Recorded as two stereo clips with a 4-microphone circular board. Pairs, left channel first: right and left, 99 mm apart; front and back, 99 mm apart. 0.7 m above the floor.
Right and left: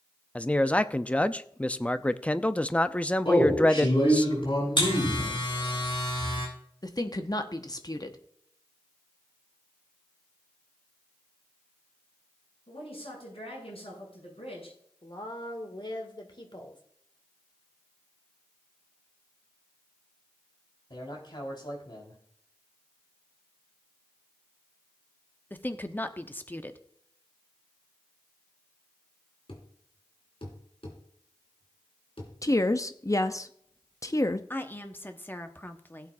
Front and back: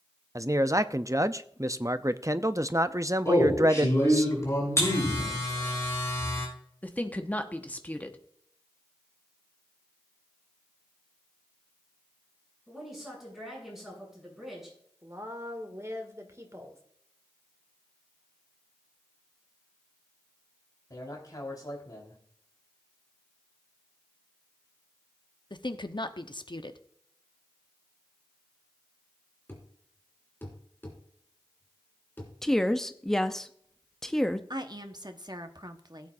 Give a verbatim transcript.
As near as I can judge, Miss Margaret Kendall does not resemble your Oh, dreaded... she lays it upon me. The thing could not be disputed. When he sought to drag himself up to the bridge, long live the peoples. They are not cowards like men. The thing could not be disputed. Tears, yes, tears. I am, said Sarah promptly.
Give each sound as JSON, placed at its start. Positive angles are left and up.
{"t": 0.3, "sound": "a man speaking", "azimuth_deg": -155, "distance_m": 0.5}
{"t": 3.2, "sound": "a man speaking", "azimuth_deg": -60, "distance_m": 5.5}
{"t": 4.8, "sound": "a buzzer", "azimuth_deg": -60, "distance_m": 4.0}
{"t": 6.8, "sound": "a woman speaking", "azimuth_deg": -70, "distance_m": 1.0}
{"t": 12.7, "sound": "a woman speaking", "azimuth_deg": -95, "distance_m": 7.5}
{"t": 15.0, "sound": "a woman speaking", "azimuth_deg": -120, "distance_m": 2.0}
{"t": 20.9, "sound": "a man speaking", "azimuth_deg": -50, "distance_m": 4.0}
{"t": 25.5, "sound": "a woman speaking", "azimuth_deg": -20, "distance_m": 0.8}
{"t": 29.5, "sound": "a thud", "azimuth_deg": -70, "distance_m": 3.0}
{"t": 32.4, "sound": "a woman speaking", "azimuth_deg": -85, "distance_m": 0.6}
{"t": 34.5, "sound": "a woman speaking", "azimuth_deg": -155, "distance_m": 1.0}